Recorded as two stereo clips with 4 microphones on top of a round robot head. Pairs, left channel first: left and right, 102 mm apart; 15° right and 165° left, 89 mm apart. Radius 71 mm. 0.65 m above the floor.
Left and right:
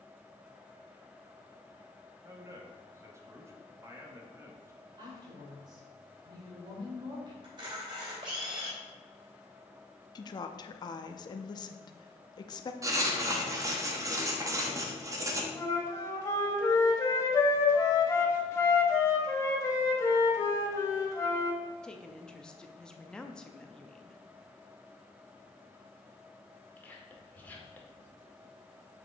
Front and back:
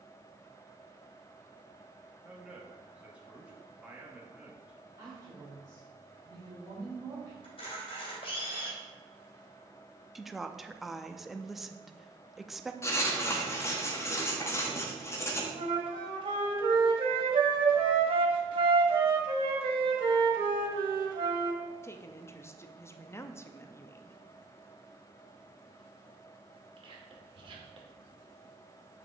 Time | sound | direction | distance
2.2 | a man speaking | 130° right | 1.3 m
5.0 | a woman speaking | 135° right | 3 m
7.4 | a camera shutter | 35° right | 2.5 m
10.2 | a woman speaking | 80° left | 0.6 m
12.8 | writing | 50° right | 1.1 m
15.6 | a flute | 155° left | 1.6 m
21.8 | a woman speaking | 10° left | 0.6 m
26.8 | whispering | 165° left | 2 m